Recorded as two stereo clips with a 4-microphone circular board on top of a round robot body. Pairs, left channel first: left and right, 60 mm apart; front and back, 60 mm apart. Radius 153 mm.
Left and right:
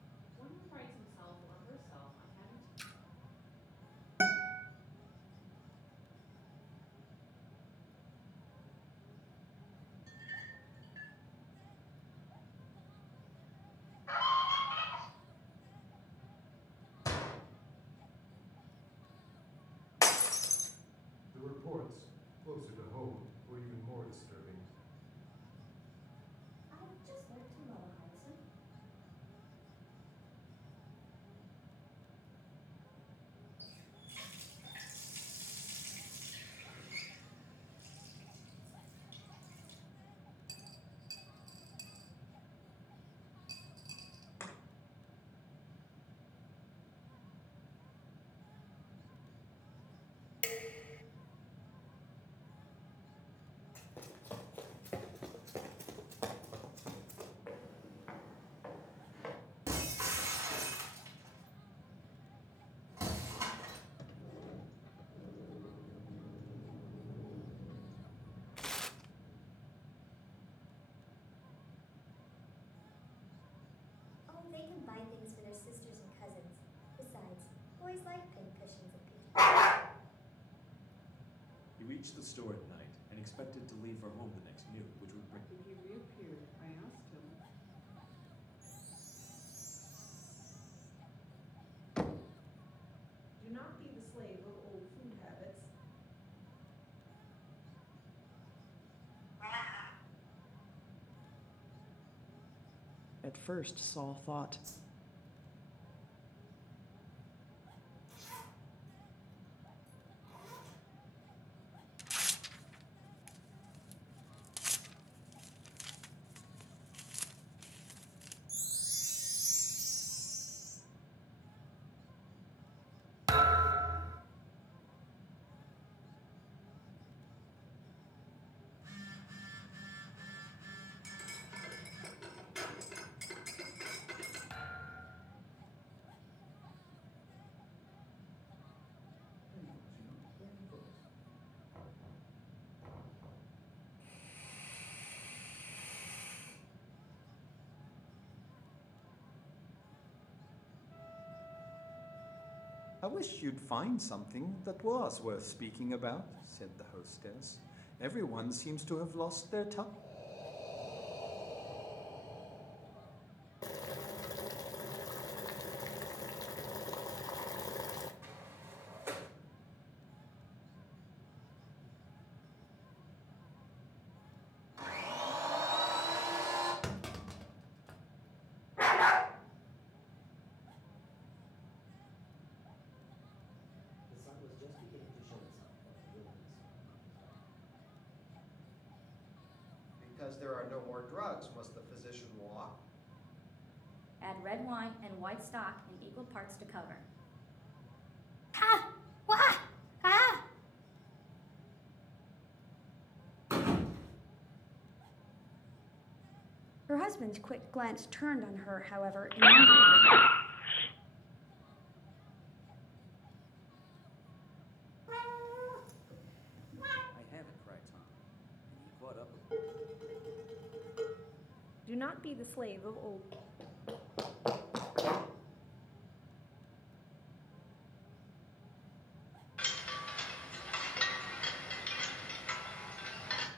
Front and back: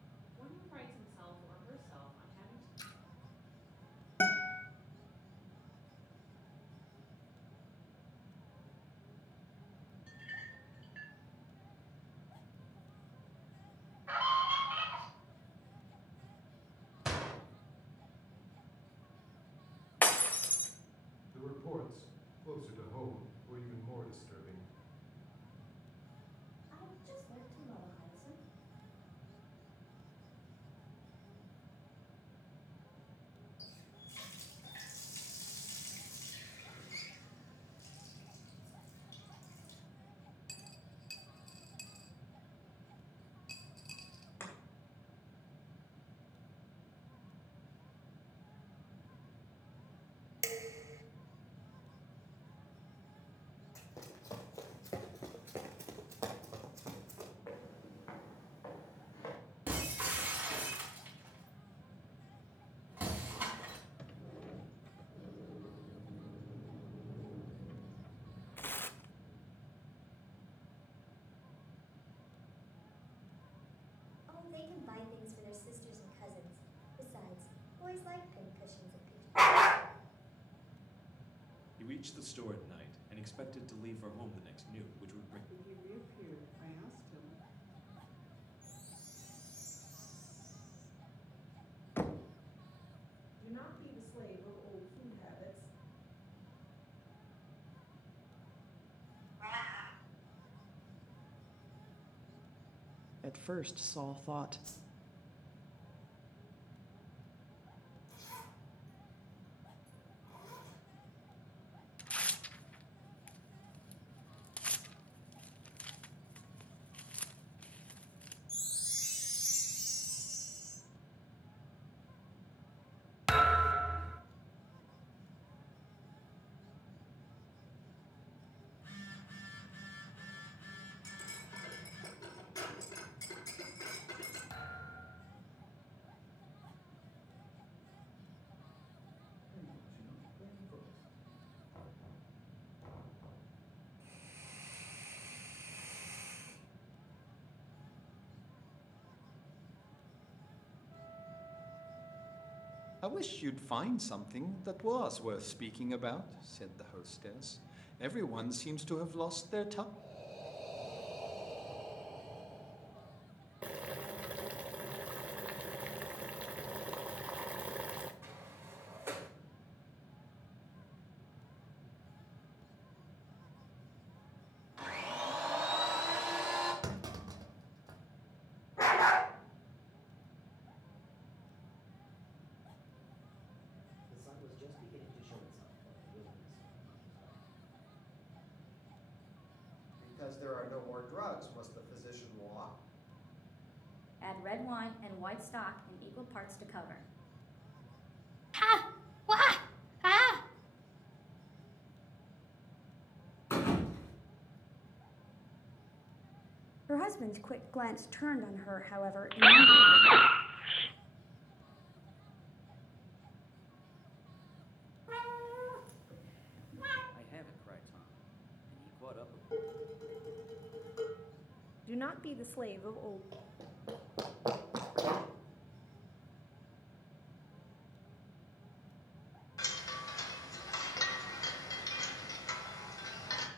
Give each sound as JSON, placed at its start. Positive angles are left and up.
{"t": 0.4, "sound": "a woman speaking", "azimuth_deg": 100, "distance_m": 2.5}
{"t": 2.8, "sound": "a splash", "azimuth_deg": 5, "distance_m": 1.4}
{"t": 4.2, "sound": "a guitar", "azimuth_deg": -50, "distance_m": 1.5}
{"t": 10.1, "sound": "a clink", "azimuth_deg": -110, "distance_m": 2.5}
{"t": 14.1, "sound": "a scream", "azimuth_deg": 125, "distance_m": 3.0}
{"t": 17.1, "sound": "a gunshot", "azimuth_deg": 95, "distance_m": 4.0}
{"t": 20.0, "sound": "breaking glass", "azimuth_deg": 60, "distance_m": 1.2}
{"t": 21.3, "sound": "a man speaking", "azimuth_deg": -70, "distance_m": 5.5}
{"t": 26.7, "sound": "a woman speaking", "azimuth_deg": -50, "distance_m": 4.0}
{"t": 33.6, "sound": "a running tap", "azimuth_deg": -40, "distance_m": 4.0}
{"t": 40.5, "sound": "a dropped coin", "azimuth_deg": -85, "distance_m": 1.5}
{"t": 44.4, "sound": "chopping", "azimuth_deg": 45, "distance_m": 3.0}
{"t": 50.4, "sound": "dishes clattering", "azimuth_deg": 155, "distance_m": 0.8}
{"t": 53.8, "sound": "running footsteps", "azimuth_deg": 35, "distance_m": 2.0}
{"t": 57.5, "sound": "footsteps", "azimuth_deg": 35, "distance_m": 3.0}
{"t": 59.7, "sound": "breaking glass", "azimuth_deg": -120, "distance_m": 4.0}
{"t": 64.0, "sound": "a sliding door", "azimuth_deg": 70, "distance_m": 0.7}
{"t": 68.6, "sound": "tearing paper", "azimuth_deg": 15, "distance_m": 0.8}
{"t": 74.3, "sound": "a woman speaking", "azimuth_deg": 140, "distance_m": 3.0}
{"t": 79.3, "sound": "a dog barking", "azimuth_deg": 90, "distance_m": 2.5}
{"t": 81.8, "sound": "a man speaking", "azimuth_deg": 95, "distance_m": 2.0}
{"t": 85.5, "sound": "a woman speaking", "azimuth_deg": 145, "distance_m": 2.5}
{"t": 88.6, "sound": "a chime", "azimuth_deg": -75, "distance_m": 4.0}
{"t": 92.0, "sound": "knocking", "azimuth_deg": 20, "distance_m": 1.2}
{"t": 93.4, "sound": "a woman speaking", "azimuth_deg": 10, "distance_m": 4.5}
{"t": 99.4, "sound": "a cat meowing", "azimuth_deg": 135, "distance_m": 3.0}
{"t": 103.2, "sound": "a woman speaking", "azimuth_deg": 130, "distance_m": 0.7}
{"t": 104.6, "sound": "a whoosh", "azimuth_deg": -75, "distance_m": 2.5}
{"t": 108.1, "sound": "a zipper", "azimuth_deg": -5, "distance_m": 5.5}
{"t": 112.0, "sound": "tearing paper", "azimuth_deg": -10, "distance_m": 0.8}
{"t": 118.5, "sound": "a chime", "azimuth_deg": -80, "distance_m": 3.0}
{"t": 123.3, "sound": "a thud", "azimuth_deg": -100, "distance_m": 0.6}
{"t": 128.7, "sound": "a phone buzzing", "azimuth_deg": -55, "distance_m": 4.0}
{"t": 131.0, "sound": "cutlery clinking", "azimuth_deg": -5, "distance_m": 6.0}
{"t": 134.5, "sound": "a thud", "azimuth_deg": 15, "distance_m": 1.4}
{"t": 139.5, "sound": "a man speaking", "azimuth_deg": 45, "distance_m": 4.5}
{"t": 141.7, "sound": "knocking", "azimuth_deg": -30, "distance_m": 3.5}
{"t": 144.0, "sound": "a hiss", "azimuth_deg": 145, "distance_m": 2.0}
{"t": 150.9, "sound": "a flute", "azimuth_deg": 160, "distance_m": 1.3}
{"t": 153.0, "sound": "a man speaking", "azimuth_deg": 80, "distance_m": 1.1}
{"t": 159.9, "sound": "breathing", "azimuth_deg": 90, "distance_m": 4.0}
{"t": 163.6, "sound": "boiling", "azimuth_deg": 110, "distance_m": 0.6}
{"t": 168.2, "sound": "a sliding door", "azimuth_deg": -135, "distance_m": 2.5}
{"t": 174.8, "sound": "a blender", "azimuth_deg": -105, "distance_m": 4.5}
{"t": 176.8, "sound": "a clunk", "azimuth_deg": -175, "distance_m": 0.9}
{"t": 178.8, "sound": "a dog barking", "azimuth_deg": 30, "distance_m": 3.0}
{"t": 184.1, "sound": "a man speaking", "azimuth_deg": 110, "distance_m": 2.5}
{"t": 190.0, "sound": "a man speaking", "azimuth_deg": 15, "distance_m": 3.0}
{"t": 194.2, "sound": "a woman speaking", "azimuth_deg": -45, "distance_m": 1.9}
{"t": 198.5, "sound": "a scream", "azimuth_deg": 105, "distance_m": 1.0}
{"t": 203.5, "sound": "a thud", "azimuth_deg": -45, "distance_m": 3.0}
{"t": 206.9, "sound": "a woman speaking", "azimuth_deg": -15, "distance_m": 1.0}
{"t": 209.3, "sound": "a scream", "azimuth_deg": 100, "distance_m": 0.7}
{"t": 215.1, "sound": "a cat meowing", "azimuth_deg": -120, "distance_m": 1.2}
{"t": 217.1, "sound": "a man speaking", "azimuth_deg": 60, "distance_m": 1.2}
{"t": 219.5, "sound": "dishes clattering", "azimuth_deg": -20, "distance_m": 3.5}
{"t": 221.9, "sound": "a woman speaking", "azimuth_deg": 40, "distance_m": 0.9}
{"t": 223.3, "sound": "running footsteps", "azimuth_deg": 150, "distance_m": 1.0}
{"t": 229.6, "sound": "a chime", "azimuth_deg": 20, "distance_m": 1.4}